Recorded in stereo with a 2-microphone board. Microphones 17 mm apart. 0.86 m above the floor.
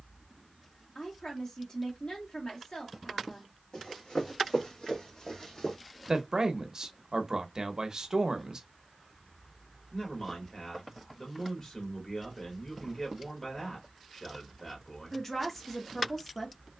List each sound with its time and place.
0.9 s a woman speaking: 55° left (ahead or behind), 1.5 m
3.7 s running footsteps: 70° left (ahead or behind), 2.5 m; by 5.8 s 35° left (ahead or behind), 1.6 m
6.1 s a man speaking: 40° right (ahead or behind), 0.7 m
9.9 s a man speaking: 30° left (ahead or behind), 1.6 m
15.1 s a woman speaking: 20° left (ahead or behind), 0.9 m